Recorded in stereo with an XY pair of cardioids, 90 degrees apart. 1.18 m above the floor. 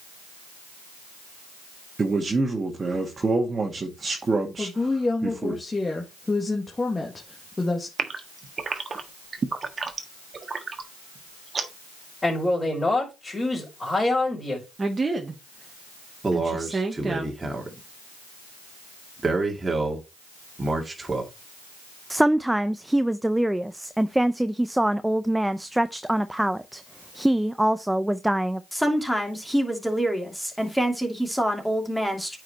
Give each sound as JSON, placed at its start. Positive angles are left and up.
{"t": 2.0, "sound": "a man speaking", "azimuth_deg": -35, "distance_m": 2.0}
{"t": 4.6, "sound": "a woman speaking", "azimuth_deg": 25, "distance_m": 1.8}
{"t": 8.0, "sound": "a gasp", "azimuth_deg": -40, "distance_m": 1.4}
{"t": 12.2, "sound": "a man speaking", "azimuth_deg": 20, "distance_m": 4.0}
{"t": 14.8, "sound": "a woman speaking", "azimuth_deg": -25, "distance_m": 1.5}
{"t": 16.2, "sound": "a man speaking", "azimuth_deg": -20, "distance_m": 2.5}
{"t": 22.1, "sound": "a woman speaking", "azimuth_deg": -5, "distance_m": 0.5}
{"t": 28.7, "sound": "a woman speaking", "azimuth_deg": 0, "distance_m": 2.5}